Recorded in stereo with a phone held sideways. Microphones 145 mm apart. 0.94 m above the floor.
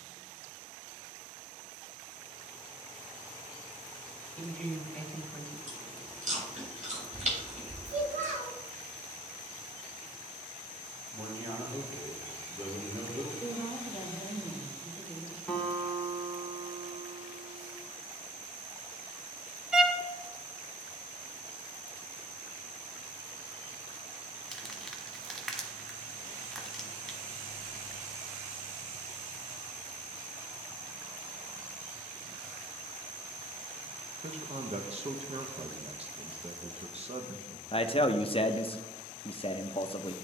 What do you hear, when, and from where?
4.4 s a woman speaking: 5° left (ahead or behind), 2.0 m
5.7 s chewing: 60° right (ahead or behind), 2 m
7.8 s a child speaking: 55° right (ahead or behind), 2.5 m
11.1 s a man speaking: 35° right (ahead or behind), 1.8 m
13.4 s a woman speaking: 25° right (ahead or behind), 1.2 m
15.5 s a guitar: 5° left (ahead or behind), 1.2 m
19.7 s a violin: 5° right (ahead or behind), 0.7 m
24.5 s crumpling: centre (ahead or behind), 1.2 m
34.2 s a man speaking: 45° right (ahead or behind), 0.7 m
37.7 s a man speaking: 40° left (ahead or behind), 0.5 m